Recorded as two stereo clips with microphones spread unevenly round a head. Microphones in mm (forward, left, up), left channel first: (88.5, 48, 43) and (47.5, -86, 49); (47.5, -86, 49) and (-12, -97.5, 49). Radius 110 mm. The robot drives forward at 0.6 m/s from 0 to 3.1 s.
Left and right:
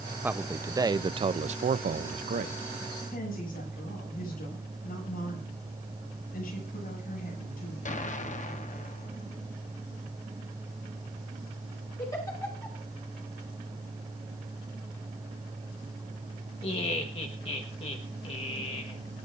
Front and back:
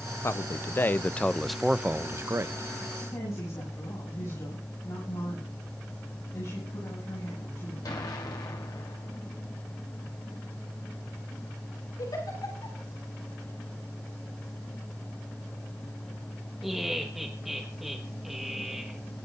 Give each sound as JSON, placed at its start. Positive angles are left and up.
{"t": 0.2, "sound": "a man speaking", "azimuth_deg": -30, "distance_m": 1.0}
{"t": 3.1, "sound": "a woman speaking", "azimuth_deg": 60, "distance_m": 8.5}
{"t": 7.8, "sound": "an explosion", "azimuth_deg": 40, "distance_m": 1.3}
{"t": 12.0, "sound": "a giggle", "azimuth_deg": 10, "distance_m": 9.0}
{"t": 16.6, "sound": "laughter", "azimuth_deg": 105, "distance_m": 1.2}